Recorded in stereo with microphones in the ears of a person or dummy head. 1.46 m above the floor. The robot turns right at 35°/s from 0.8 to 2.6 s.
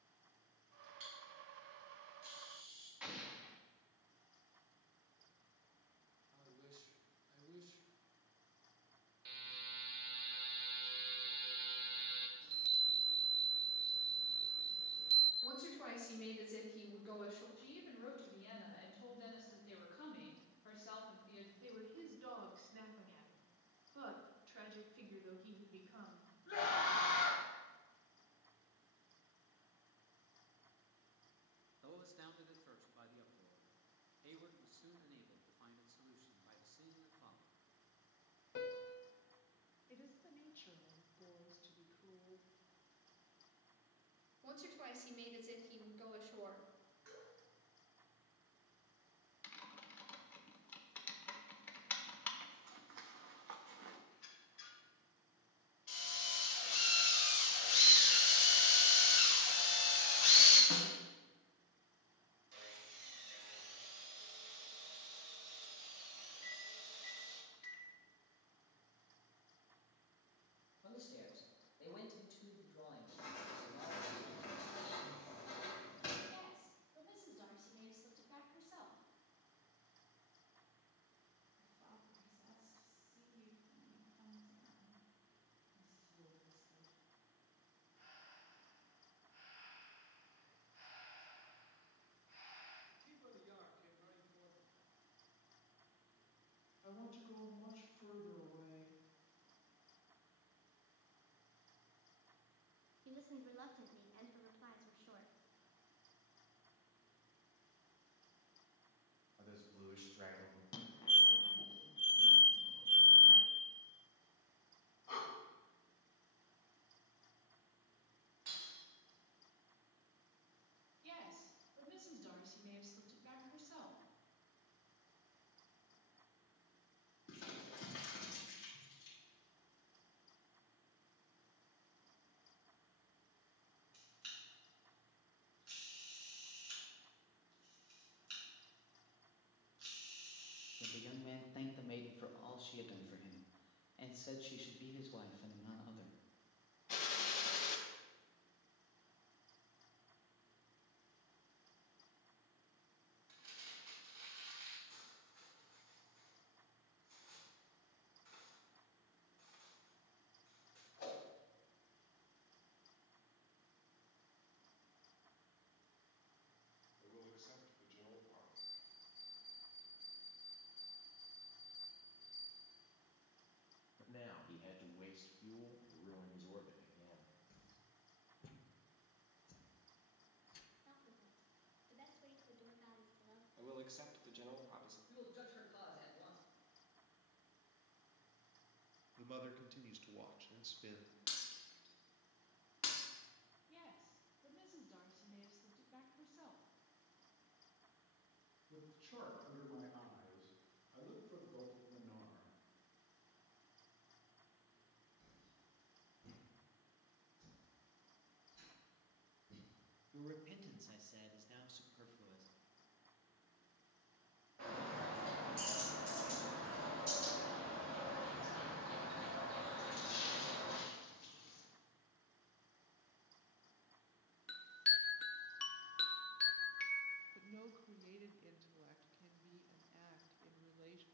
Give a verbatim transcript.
I wish, I wish. Once or twice he made as if he would go ashore. She even wrote to Vienna and told Dennis that they were coming. Herself and Thea, they were his dog snapping at him. But, tragic figure though he had become, though astounded at first by the uproar, Hayward was soon enabled to find its solution by the scene that followed. It is the nature of boys to be cruel. Once or twice he made as if he would go ashore. On the stairs, they went into the drawing room. There was a large table. Yes, but Missus Darcy made us slip to crack herself. The father has asked to see you when you come down. Missus Wolfe whispered. Tea Brother Yark came very important. I want to go much further away. He listened reluctantly, and her replies were short. Are those bluish, drag-looking... Yes, but Missus Darcy may have slipped it back herself. But the young man thanked the maiden for all she had done for him, and said she should be his wife and none other. I will accept the general pardon. But now he had to waste fuel and ruin his orbit again. Stop with it. The best way to adore God is to love. I will accept the general proposition. We will touch her cause at once. The mother continues to watch and spin. Yes, but Missus Darcy may have slipped it back herself. With the chart under my eyes, I look for the Gulf of Manaar. Your repentance, I said, is now superfluous. But no created intellect can be an act in relation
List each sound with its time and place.
1.0 s a camera shutter: 40° right (ahead or behind), 1.7 m; by 2.9 s 60° right (ahead or behind), 1.7 m
3.0 s an explosion: 5° right (ahead or behind), 0.6 m
6.3 s a man speaking: 25° right (ahead or behind), 0.9 m
9.2 s a buzzer: 60° right (ahead or behind), 1.1 m
12.4 s a chime: 55° right (ahead or behind), 0.9 m
15.4 s a woman speaking: 10° left (ahead or behind), 1.3 m
17.6 s a woman speaking: 55° left (ahead or behind), 1.2 m
21.6 s a woman speaking: 75° right (ahead or behind), 1.2 m
26.5 s a scream: 55° left (ahead or behind), 1.7 m
31.8 s a man speaking: 70° right (ahead or behind), 0.7 m
38.5 s a piano: 60° left (ahead or behind), 0.5 m
39.9 s a woman speaking: 10° left (ahead or behind), 0.9 m
44.4 s a woman speaking: 45° right (ahead or behind), 1.3 m
47.0 s dripping: 80° right, 3.5 m
49.4 s typing on a keyboard: 10° left (ahead or behind), 0.8 m
52.4 s a zipper: 65° right (ahead or behind), 0.7 m
54.1 s a squeak: 70° left (ahead or behind), 0.8 m
55.9 s a drill: 45° left (ahead or behind), 2 m
60.7 s a snare drum: 80° left, 0.8 m
62.5 s sawing: 70° right (ahead or behind), 1.7 m
66.4 s a microwave: 40° left (ahead or behind), 1.3 m
70.8 s a man speaking: 80° left, 1.6 m
73.1 s writing: 20° left (ahead or behind), 3 m
76.3 s a woman speaking: 15° right (ahead or behind), 2.5 m
81.6 s a woman speaking: 35° right (ahead or behind), 1.6 m
88.0 s breathing: 50° right (ahead or behind), 1.6 m
92.9 s a man speaking: 60° right (ahead or behind), 1.5 m
96.8 s a woman speaking: 45° left (ahead or behind), 1.8 m
103.0 s a woman speaking: 65° right (ahead or behind), 0.7 m
109.4 s a man speaking: 30° right (ahead or behind), 1.5 m
110.7 s a fire alarm: 25° left (ahead or behind), 0.8 m
115.1 s breathing: 25° left (ahead or behind), 3 m
118.5 s breaking glass: 55° right (ahead or behind), 3 m
121.0 s a woman speaking: 85° right, 1.8 m
127.3 s crumpling: 75° left (ahead or behind), 1.9 m
133.9 s a camera shutter: 80° right, 2.5 m
140.8 s a man speaking: 30° left (ahead or behind), 0.7 m
146.9 s a gunshot: 45° left (ahead or behind), 0.9 m
153.3 s crumpling: 60° right (ahead or behind), 3 m
154.9 s cutlery clinking: 60° right (ahead or behind), 3 m
161.0 s a whoosh: 60° left (ahead or behind), 2 m
167.0 s a man speaking: 25° left (ahead or behind), 2 m
168.6 s a bell: 40° right (ahead or behind), 2.5 m
174.0 s a man speaking: 35° left (ahead or behind), 0.5 m
177.5 s a whoosh: 45° left (ahead or behind), 0.8 m
180.8 s a woman speaking: 40° right (ahead or behind), 1.7 m
183.6 s a man speaking: 25° right (ahead or behind), 1.0 m
185.1 s a man speaking: 55° left (ahead or behind), 2.5 m
189.2 s a man speaking: 40° right (ahead or behind), 0.5 m
191.3 s breaking glass: 40° left (ahead or behind), 1.2 m
193.7 s a woman speaking: centre (ahead or behind), 0.7 m
198.7 s a man speaking: 80° right, 3 m
205.2 s a whoosh: 70° right (ahead or behind), 3.5 m
210.1 s a man speaking: 50° right (ahead or behind), 0.9 m
214.6 s a bird: 55° right (ahead or behind), 3.5 m
219.8 s a splash: 60° left (ahead or behind), 1.2 m
224.5 s a chime: 10° left (ahead or behind), 0.6 m
227.3 s a woman speaking: 45° right (ahead or behind), 0.5 m